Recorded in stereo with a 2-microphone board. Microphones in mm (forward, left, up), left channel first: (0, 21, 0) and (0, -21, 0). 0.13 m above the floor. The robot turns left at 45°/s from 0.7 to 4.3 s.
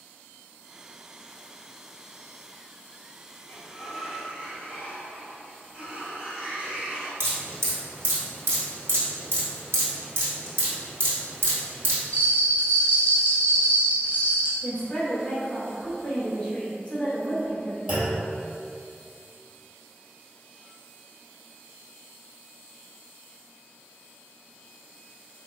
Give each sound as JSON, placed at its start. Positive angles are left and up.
{"t": 3.5, "sound": "a sliding door", "azimuth_deg": 15, "distance_m": 1.3}
{"t": 7.2, "sound": "dripping", "side_deg": -65, "distance_m": 1.6}
{"t": 12.1, "sound": "a bell", "side_deg": 35, "distance_m": 0.9}
{"t": 14.6, "sound": "a woman speaking", "side_deg": 20, "distance_m": 1.4}
{"t": 17.9, "sound": "a clunk", "side_deg": -35, "distance_m": 1.3}